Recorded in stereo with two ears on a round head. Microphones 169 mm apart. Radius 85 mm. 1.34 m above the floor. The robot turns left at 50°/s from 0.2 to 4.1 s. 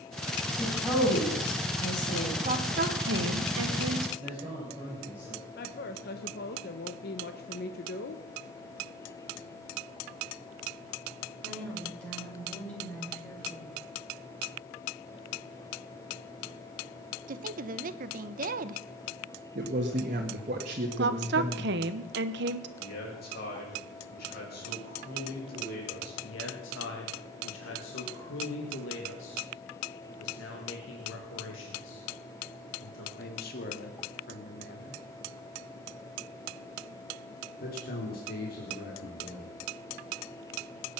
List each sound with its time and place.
0.5 s a woman speaking: 170° right, 9 m; by 2.3 s 95° left, 9 m
2.4 s a woman speaking: 30° right, 1.6 m; by 4.1 s 115° right, 1.6 m
4.2 s a man speaking: 10° right (ahead or behind), 7 m
5.6 s a woman speaking: 55° left (ahead or behind), 1.0 m
11.4 s a woman speaking: 5° left (ahead or behind), 8 m
17.3 s a woman speaking: 45° right (ahead or behind), 0.8 m
19.6 s a man speaking: 45° right (ahead or behind), 1.8 m
21.0 s a woman speaking: 60° right (ahead or behind), 1.2 m
22.8 s a man speaking: 55° left (ahead or behind), 7 m
26.2 s a man speaking: 75° left (ahead or behind), 2.5 m
33.2 s a man speaking: 55° left (ahead or behind), 2.5 m
37.6 s a man speaking: 50° left (ahead or behind), 3 m